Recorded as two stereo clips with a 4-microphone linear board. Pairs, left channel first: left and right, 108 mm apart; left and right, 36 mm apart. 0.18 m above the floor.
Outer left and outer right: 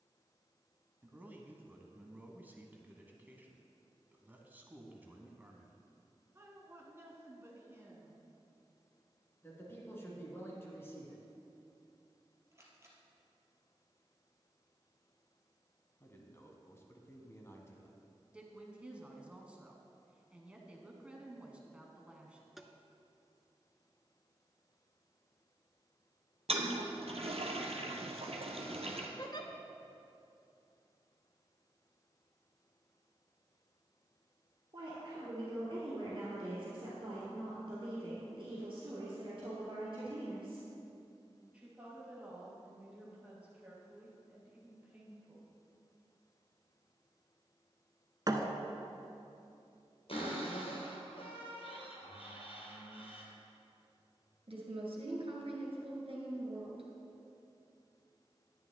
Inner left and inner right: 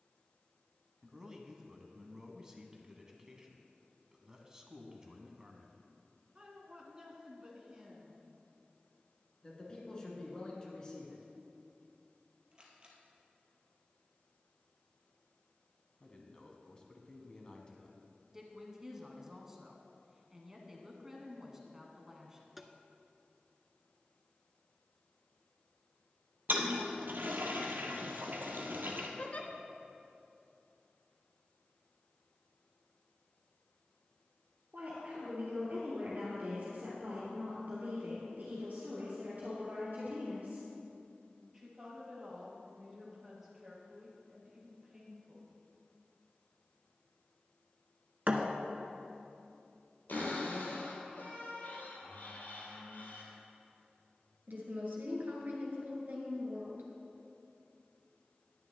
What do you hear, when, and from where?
1.0 s a man speaking: 15° right (ahead or behind), 1.1 m
6.3 s a woman speaking: 25° right (ahead or behind), 1.8 m
9.4 s a man speaking: 20° left (ahead or behind), 2.5 m
12.5 s a camera shutter: 25° right (ahead or behind), 2 m
16.0 s a man speaking: 25° left (ahead or behind), 1.2 m
18.3 s a woman speaking: 10° right (ahead or behind), 1.4 m
22.6 s tapping: centre (ahead or behind), 0.7 m
26.5 s a toilet flushing: 70° right (ahead or behind), 1.2 m
29.2 s a giggle: 45° left (ahead or behind), 0.9 m
34.7 s a woman speaking: 50° right (ahead or behind), 3 m
41.5 s a woman speaking: 15° right (ahead or behind), 4 m
48.3 s a thud: 40° right (ahead or behind), 0.9 m
50.1 s a cupboard door: 60° left (ahead or behind), 2.5 m
54.5 s a woman speaking: 65° right (ahead or behind), 2.5 m